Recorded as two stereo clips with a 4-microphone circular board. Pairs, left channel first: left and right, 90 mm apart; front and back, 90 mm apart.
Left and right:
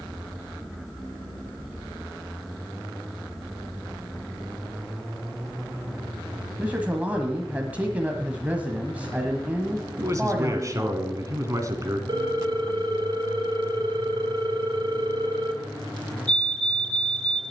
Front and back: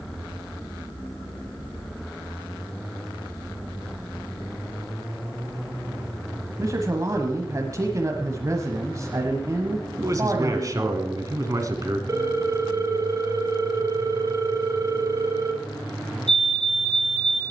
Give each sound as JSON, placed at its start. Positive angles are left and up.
{"t": 6.6, "sound": "a man speaking", "azimuth_deg": -155, "distance_m": 1.3}
{"t": 10.0, "sound": "a man speaking", "azimuth_deg": -135, "distance_m": 2.0}
{"t": 12.1, "sound": "a ringtone", "azimuth_deg": -125, "distance_m": 0.7}
{"t": 16.3, "sound": "a fire alarm", "azimuth_deg": 160, "distance_m": 8.0}